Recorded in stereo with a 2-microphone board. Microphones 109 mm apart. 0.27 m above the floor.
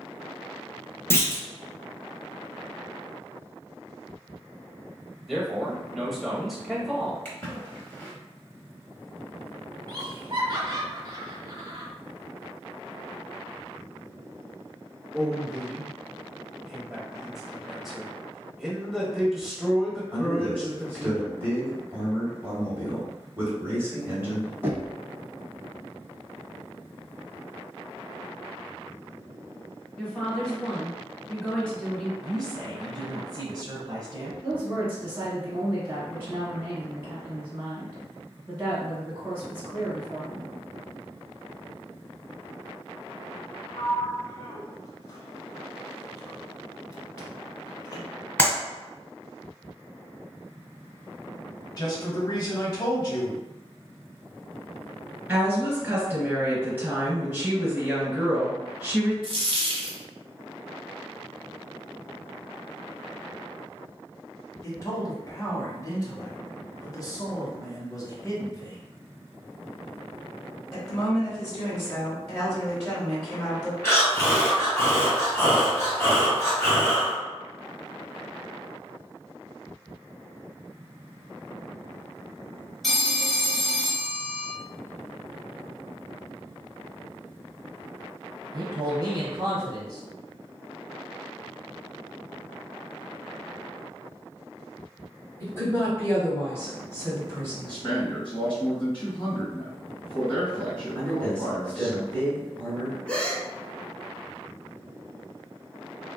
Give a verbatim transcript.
Therefore, no stones can fall. Old Woody came back to the answer. In that they destroyed the courage. Under this stood a big armored automobile with a racing engine. Your father's won. You're going to do what you, you say. You did not see the surplus stamp. Those words decided the only doubt which now remained in the captain's mind. The doubt whether the course was clear before him. Just for the reason I told you. As was customary at the time when she was a young girl, she re- It told of power and intellect, but the soul of man was a hidden thing. At the moment of his doing so, an elderly gentleman came out of the... You told me in confidence. It could not be otherwise, said the person. The Spaniards lost more than two hundred men for their flagship. Under this stood a big armored...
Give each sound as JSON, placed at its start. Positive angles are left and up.
{"t": 1.1, "sound": "a clunk", "side_deg": 25, "distance_m": 0.6}
{"t": 5.3, "sound": "a man speaking", "side_deg": 0, "distance_m": 0.9}
{"t": 7.2, "sound": "a splash", "side_deg": 15, "distance_m": 1.0}
{"t": 9.9, "sound": "laughter", "side_deg": -40, "distance_m": 1.2}
{"t": 15.1, "sound": "a man speaking", "side_deg": -5, "distance_m": 1.1}
{"t": 20.1, "sound": "a man speaking", "side_deg": -20, "distance_m": 1.4}
{"t": 24.6, "sound": "knocking", "side_deg": -20, "distance_m": 1.0}
{"t": 30.0, "sound": "a woman speaking", "side_deg": 10, "distance_m": 1.3}
{"t": 32.2, "sound": "a woman speaking", "side_deg": -35, "distance_m": 1.7}
{"t": 34.4, "sound": "a woman speaking", "side_deg": -20, "distance_m": 1.2}
{"t": 43.7, "sound": "a sliding door", "side_deg": 40, "distance_m": 0.8}
{"t": 48.4, "sound": "a clap", "side_deg": 15, "distance_m": 1.6}
{"t": 51.8, "sound": "a man speaking", "side_deg": 35, "distance_m": 1.3}
{"t": 55.3, "sound": "a woman speaking", "side_deg": -15, "distance_m": 2.0}
{"t": 59.2, "sound": "a dropped coin", "side_deg": -55, "distance_m": 1.0}
{"t": 64.6, "sound": "a man speaking", "side_deg": 35, "distance_m": 1.3}
{"t": 70.7, "sound": "a woman speaking", "side_deg": 25, "distance_m": 1.2}
{"t": 73.8, "sound": "breathing", "side_deg": 20, "distance_m": 1.8}
{"t": 82.8, "sound": "a phone ringing", "side_deg": 0, "distance_m": 0.8}
{"t": 88.5, "sound": "a man speaking", "side_deg": -40, "distance_m": 1.5}
{"t": 95.4, "sound": "a woman speaking", "side_deg": 25, "distance_m": 1.7}
{"t": 97.7, "sound": "a man speaking", "side_deg": 40, "distance_m": 1.4}
{"t": 101.0, "sound": "a man speaking", "side_deg": 15, "distance_m": 1.6}
{"t": 103.1, "sound": "a gasp", "side_deg": 10, "distance_m": 0.8}